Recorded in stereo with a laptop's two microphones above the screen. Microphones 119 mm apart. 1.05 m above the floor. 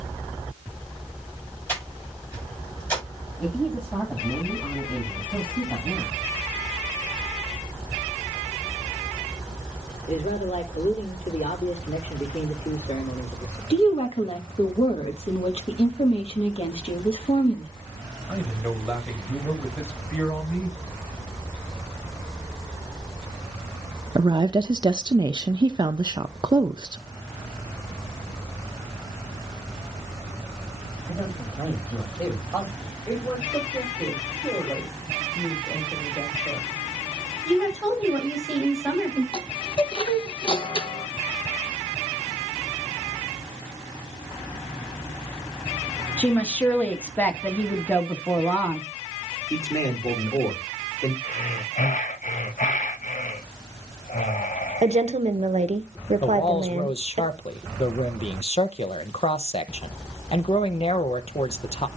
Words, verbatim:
If you need to start the menu on an engine, so speak up now. It is rather like alluding to the obvious connection between the two ceremonies. Do you recollect the words in which the information against you was formulated? I am in no laughing humor with this fear on me. Arrived at his destination, he found the shop closed. I don't complain of your favorite husband. It was subjective, surely. Used Anthony Dexter. You have told me what you see in summer. She must surely expect that he would go before long. Each man holds an oar. Then... A gentleman, milady, replied the walls the man. Rose sharply, the room being circular in cross-section, and growing narrower towards the top.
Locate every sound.
1.7 s breathing: 15° left (ahead or behind), 7 m
3.4 s a woman speaking: 10° left (ahead or behind), 6.5 m
10.1 s a man speaking: 70° left (ahead or behind), 2.5 m
13.7 s a woman speaking: 50° left (ahead or behind), 1.8 m
18.3 s a man speaking: 10° left (ahead or behind), 5 m
24.1 s a woman speaking: 35° right (ahead or behind), 0.6 m
31.1 s a man speaking: 15° left (ahead or behind), 6 m
33.1 s a woman speaking: 20° left (ahead or behind), 5.5 m
37.5 s a woman speaking: 5° left (ahead or behind), 4 m
39.3 s a chime: 45° left (ahead or behind), 1.0 m
46.2 s a woman speaking: 10° left (ahead or behind), 1.5 m
49.5 s a man speaking: 30° left (ahead or behind), 3 m
51.2 s breathing: 85° left, 0.6 m
54.8 s a woman speaking: 60° right (ahead or behind), 0.6 m
56.2 s a man speaking: 50° left (ahead or behind), 0.6 m